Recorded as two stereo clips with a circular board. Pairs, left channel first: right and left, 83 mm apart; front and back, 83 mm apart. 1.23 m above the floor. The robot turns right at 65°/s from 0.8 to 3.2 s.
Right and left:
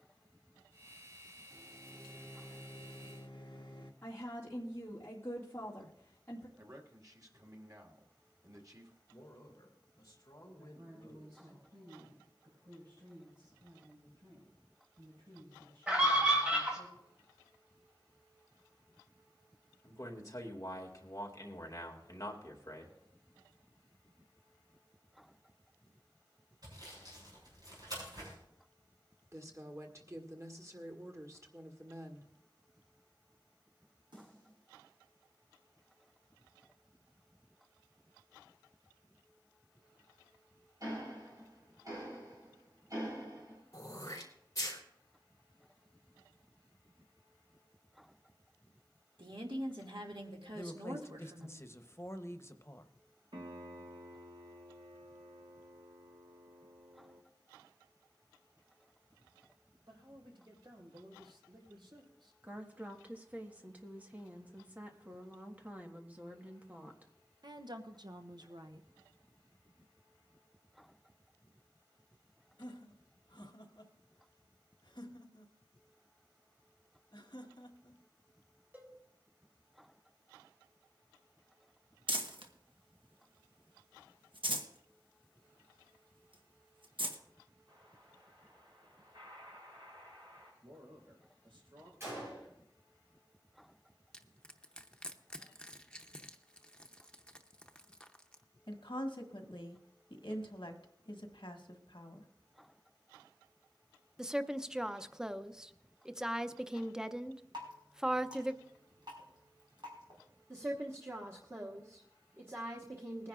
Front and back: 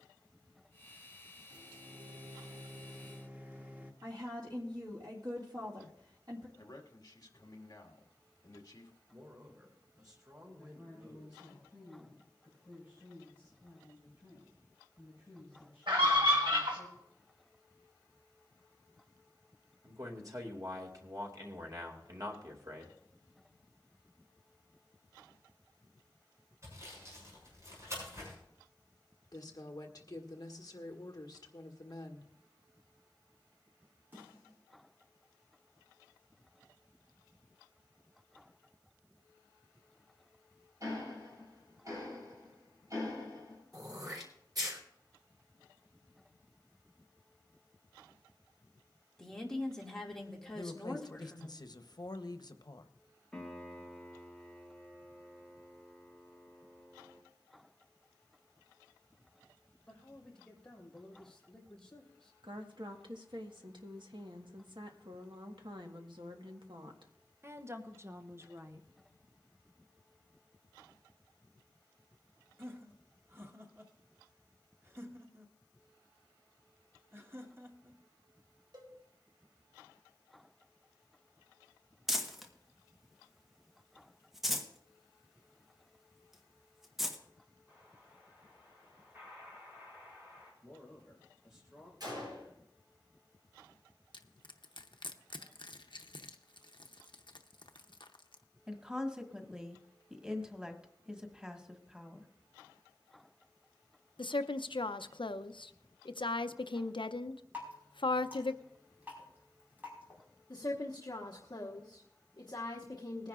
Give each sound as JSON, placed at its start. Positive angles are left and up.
{"t": 1.5, "sound": "a microwave", "azimuth_deg": 135, "distance_m": 1.2}
{"t": 4.0, "sound": "a woman speaking", "azimuth_deg": -150, "distance_m": 2.0}
{"t": 6.6, "sound": "a man speaking", "azimuth_deg": 45, "distance_m": 2.0}
{"t": 9.1, "sound": "a man speaking", "azimuth_deg": -135, "distance_m": 3.5}
{"t": 10.6, "sound": "a woman speaking", "azimuth_deg": 115, "distance_m": 6.5}
{"t": 15.9, "sound": "a scream", "azimuth_deg": 165, "distance_m": 1.4}
{"t": 19.8, "sound": "a man speaking", "azimuth_deg": -140, "distance_m": 2.0}
{"t": 26.6, "sound": "sawing", "azimuth_deg": 125, "distance_m": 6.5}
{"t": 29.3, "sound": "a woman speaking", "azimuth_deg": 40, "distance_m": 1.7}
{"t": 34.1, "sound": "a snare drum", "azimuth_deg": 115, "distance_m": 8.5}
{"t": 40.8, "sound": "ticking", "azimuth_deg": 135, "distance_m": 6.0}
{"t": 43.7, "sound": "throat clearing", "azimuth_deg": -140, "distance_m": 3.5}
{"t": 49.2, "sound": "a woman speaking", "azimuth_deg": 85, "distance_m": 2.0}
{"t": 50.5, "sound": "a woman speaking", "azimuth_deg": -35, "distance_m": 0.8}
{"t": 53.3, "sound": "a piano", "azimuth_deg": 85, "distance_m": 1.7}
{"t": 59.9, "sound": "a man speaking", "azimuth_deg": 80, "distance_m": 5.0}
{"t": 62.4, "sound": "a woman speaking", "azimuth_deg": 160, "distance_m": 1.4}
{"t": 67.4, "sound": "a woman speaking", "azimuth_deg": 120, "distance_m": 0.7}
{"t": 72.6, "sound": "laughter", "azimuth_deg": -120, "distance_m": 1.3}
{"t": 78.7, "sound": "a cowbell", "azimuth_deg": 155, "distance_m": 1.5}
{"t": 82.1, "sound": "crumpling", "azimuth_deg": 95, "distance_m": 1.2}
{"t": 87.7, "sound": "an explosion", "azimuth_deg": 110, "distance_m": 6.5}
{"t": 90.6, "sound": "a man speaking", "azimuth_deg": 95, "distance_m": 4.0}
{"t": 92.0, "sound": "a gunshot", "azimuth_deg": 145, "distance_m": 8.5}
{"t": 94.1, "sound": "crushing", "azimuth_deg": -10, "distance_m": 0.7}
{"t": 98.7, "sound": "a woman speaking", "azimuth_deg": -100, "distance_m": 1.5}
{"t": 104.2, "sound": "a woman speaking", "azimuth_deg": 10, "distance_m": 0.6}
{"t": 107.5, "sound": "dripping", "azimuth_deg": 110, "distance_m": 4.5}
{"t": 110.5, "sound": "a woman speaking", "azimuth_deg": 35, "distance_m": 1.2}